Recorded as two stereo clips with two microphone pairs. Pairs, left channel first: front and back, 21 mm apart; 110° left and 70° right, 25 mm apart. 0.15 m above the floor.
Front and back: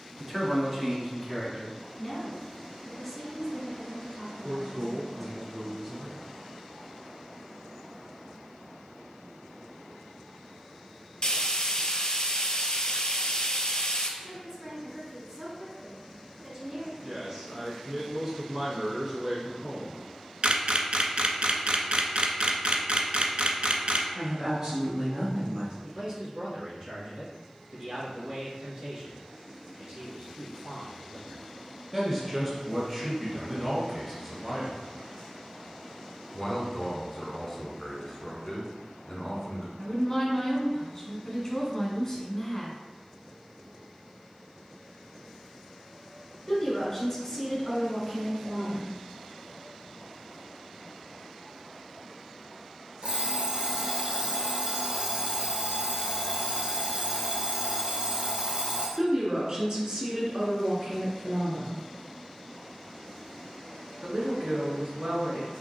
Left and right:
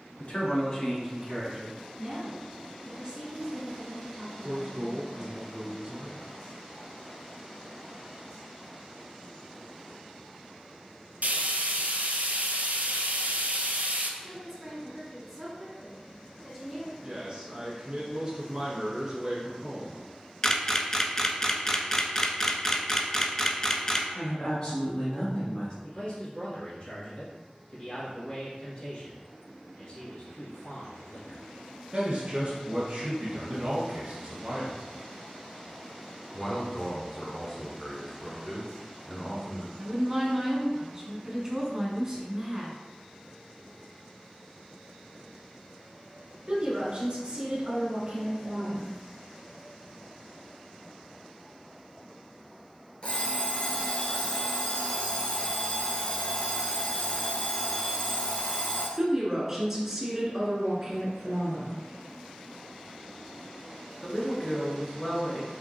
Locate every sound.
0.2 s a man speaking: 100° left, 1.8 m; by 1.8 s 110° right, 1.4 m
2.0 s a woman speaking: 75° right, 1.7 m
4.4 s a man speaking: 110° right, 1.3 m
11.2 s frying: 55° right, 0.6 m
14.2 s a woman speaking: 160° right, 1.6 m
17.0 s a man speaking: 115° right, 1.9 m
20.4 s a camera shutter: 175° left, 0.5 m
24.1 s a woman speaking: 145° left, 1.4 m
25.8 s a man speaking: 150° left, 1.7 m
31.9 s a man speaking: 110° right, 2 m
36.3 s a man speaking: 60° left, 1.2 m
39.8 s a woman speaking: 30° right, 1.2 m
46.5 s a woman speaking: 80° right, 1.2 m
53.0 s an alarm clock: 150° left, 1.6 m
59.0 s a woman speaking: 140° right, 1.6 m
64.0 s a woman speaking: 160° left, 1.9 m